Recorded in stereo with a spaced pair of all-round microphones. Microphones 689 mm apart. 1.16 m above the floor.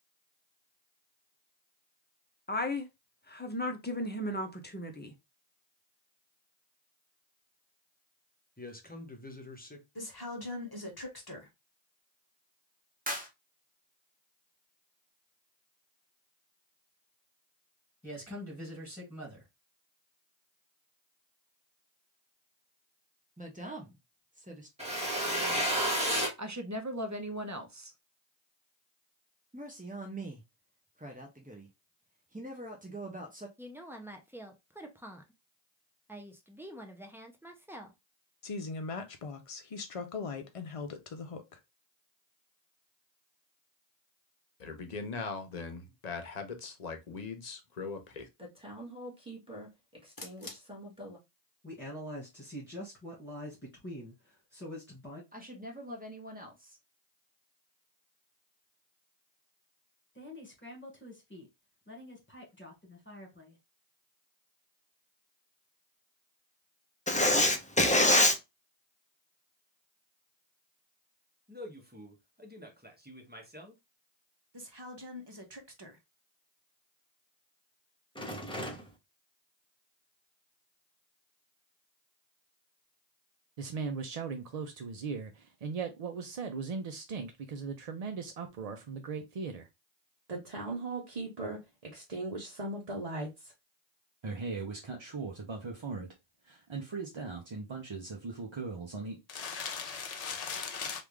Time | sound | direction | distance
2.5 | a woman speaking | 15° left (ahead or behind) | 0.6 m
8.6 | a man speaking | 15° left (ahead or behind) | 0.9 m
9.9 | a woman speaking | 35° left (ahead or behind) | 1.2 m
13.1 | a clap | 10° right (ahead or behind) | 0.9 m
18.0 | a man speaking | centre (ahead or behind) | 2 m
23.4 | a woman speaking | 10° right (ahead or behind) | 0.6 m
24.8 | a drill | 10° right (ahead or behind) | 1.2 m
26.4 | a woman speaking | 25° right (ahead or behind) | 0.6 m
29.5 | a man speaking | 15° right (ahead or behind) | 0.5 m
33.6 | a woman speaking | 5° right (ahead or behind) | 0.5 m
38.4 | a woman speaking | 55° left (ahead or behind) | 0.6 m
44.6 | a man speaking | 75° left (ahead or behind) | 0.9 m
48.4 | a woman speaking | 10° right (ahead or behind) | 1.4 m
50.2 | a camera shutter | 30° left (ahead or behind) | 0.8 m
51.6 | a man speaking | 15° left (ahead or behind) | 1.6 m
55.3 | a woman speaking | 15° right (ahead or behind) | 0.8 m
60.1 | a woman speaking | 15° left (ahead or behind) | 1.5 m
67.1 | writing | 10° left (ahead or behind) | 0.5 m
71.5 | a man speaking | 15° right (ahead or behind) | 0.9 m
74.5 | a woman speaking | 40° right (ahead or behind) | 0.8 m
78.2 | a rattle | 10° left (ahead or behind) | 0.8 m
83.6 | a man speaking | 65° right (ahead or behind) | 0.6 m
90.3 | a woman speaking | 60° right (ahead or behind) | 0.9 m
94.2 | a man speaking | 45° right (ahead or behind) | 0.7 m
99.3 | crumpling | 65° left (ahead or behind) | 0.7 m